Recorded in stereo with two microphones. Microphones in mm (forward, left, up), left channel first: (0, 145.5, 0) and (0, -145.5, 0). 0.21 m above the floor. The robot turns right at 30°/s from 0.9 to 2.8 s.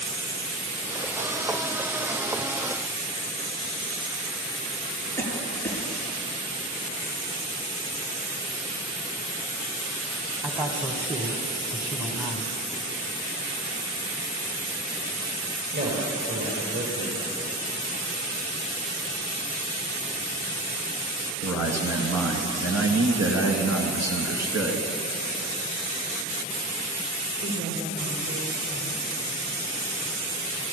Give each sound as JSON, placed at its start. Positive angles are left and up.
{"t": 5.2, "sound": "a cough", "side_deg": 10, "distance_m": 5.0}
{"t": 10.4, "sound": "a man speaking", "side_deg": -5, "distance_m": 1.4}
{"t": 15.7, "sound": "a man speaking", "side_deg": -55, "distance_m": 5.5}
{"t": 21.4, "sound": "a man speaking", "side_deg": -65, "distance_m": 3.0}
{"t": 27.4, "sound": "a woman speaking", "side_deg": -60, "distance_m": 8.5}